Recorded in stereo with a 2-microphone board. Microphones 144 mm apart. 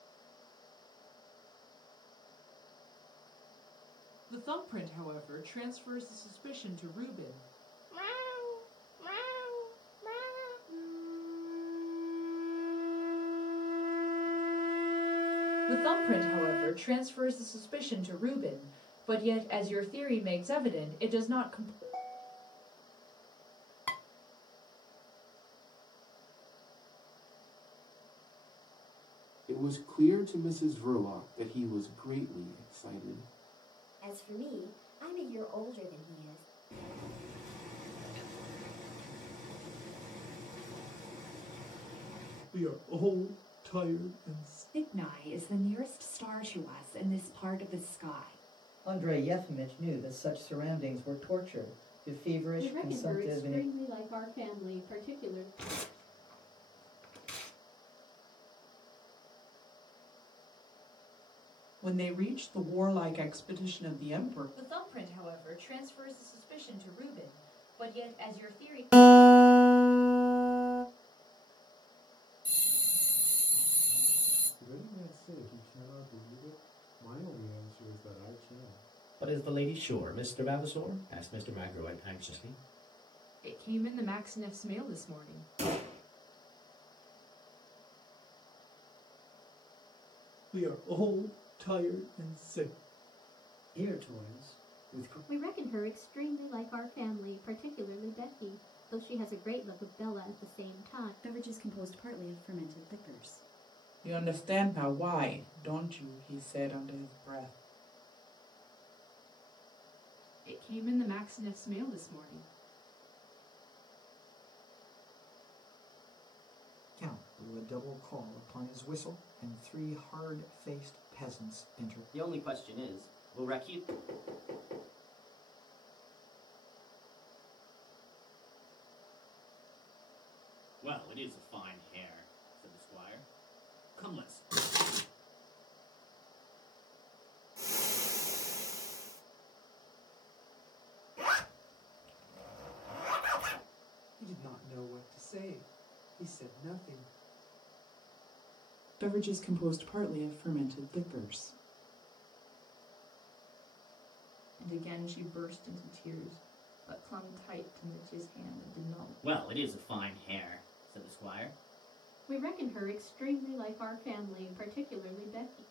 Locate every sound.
4.3 s a woman speaking: 30° right (ahead or behind), 1.2 m
7.9 s a cat meowing: 20° left (ahead or behind), 0.5 m
10.7 s a flute: 35° right (ahead or behind), 1.2 m
15.7 s a woman speaking: 30° right (ahead or behind), 1.6 m
21.8 s a ringtone: 50° right (ahead or behind), 3.5 m
23.9 s dishes clattering: 15° left (ahead or behind), 0.7 m
29.5 s a man speaking: 45° right (ahead or behind), 2.0 m
34.0 s a woman speaking: 40° right (ahead or behind), 2.5 m
36.7 s boiling: 60° right (ahead or behind), 3.5 m
42.5 s a man speaking: 30° right (ahead or behind), 1.4 m
44.7 s a woman speaking: 40° right (ahead or behind), 2 m
48.9 s a man speaking: 45° right (ahead or behind), 2 m
52.6 s a woman speaking: 35° right (ahead or behind), 3 m
55.6 s tearing paper: 5° left (ahead or behind), 1.8 m
61.8 s a woman speaking: 35° right (ahead or behind), 2 m
64.5 s a woman speaking: 40° right (ahead or behind), 3.5 m
68.9 s a guitar: 10° right (ahead or behind), 0.8 m
72.5 s a bell: 65° right (ahead or behind), 2.5 m
74.6 s a man speaking: 15° right (ahead or behind), 1.8 m
79.2 s a man speaking: 55° right (ahead or behind), 1.9 m
83.4 s a woman speaking: 20° right (ahead or behind), 1.1 m
85.6 s a gunshot: 50° right (ahead or behind), 0.8 m
90.5 s a man speaking: 35° right (ahead or behind), 3.5 m
93.8 s a man speaking: 40° right (ahead or behind), 1.9 m
95.3 s a woman speaking: 15° left (ahead or behind), 1.1 m
101.2 s a woman speaking: 15° right (ahead or behind), 2 m
104.0 s a woman speaking: 40° right (ahead or behind), 1.9 m
110.5 s a woman speaking: 20° right (ahead or behind), 1.6 m
117.0 s a man speaking: 5° left (ahead or behind), 1.2 m
122.1 s a man speaking: 5° right (ahead or behind), 1.1 m
123.9 s knocking: 45° right (ahead or behind), 1.6 m
130.8 s a man speaking: 45° right (ahead or behind), 1.8 m
134.5 s chewing: 30° right (ahead or behind), 0.6 m
137.6 s frying: 25° right (ahead or behind), 0.6 m
141.2 s a zipper: 40° right (ahead or behind), 2 m
144.2 s a woman speaking: 50° right (ahead or behind), 2 m
149.0 s a woman speaking: 40° right (ahead or behind), 1.7 m
154.6 s a woman speaking: 20° right (ahead or behind), 1.4 m
159.2 s a man speaking: 45° right (ahead or behind), 2 m
162.3 s a woman speaking: 5° right (ahead or behind), 1.1 m